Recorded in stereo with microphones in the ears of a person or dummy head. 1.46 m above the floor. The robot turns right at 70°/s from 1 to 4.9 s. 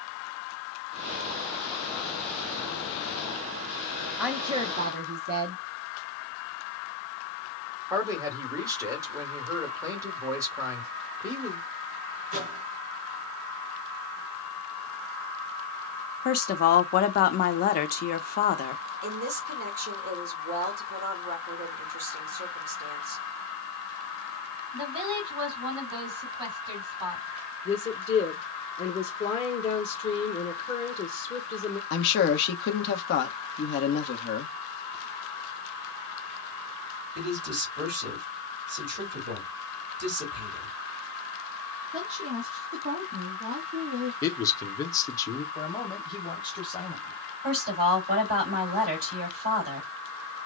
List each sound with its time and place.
4.2 s a woman speaking: straight behind, 0.8 m; by 5.6 s 130° right, 0.8 m
7.9 s a man speaking: 15° right (ahead or behind), 1.4 m
12.3 s a microwave: 40° right (ahead or behind), 0.9 m
16.2 s a woman speaking: 50° left (ahead or behind), 0.8 m
19.0 s a woman speaking: 45° right (ahead or behind), 1.5 m
24.7 s a woman speaking: 25° right (ahead or behind), 2.5 m
27.6 s a woman speaking: 25° left (ahead or behind), 1.1 m
31.9 s a man speaking: 60° left (ahead or behind), 1.1 m
37.1 s a man speaking: 50° right (ahead or behind), 2.5 m
41.9 s a woman speaking: 30° right (ahead or behind), 0.9 m
44.2 s a man speaking: 15° left (ahead or behind), 0.8 m
45.5 s a man speaking: 25° left (ahead or behind), 1.1 m
47.4 s a woman speaking: 45° right (ahead or behind), 2.5 m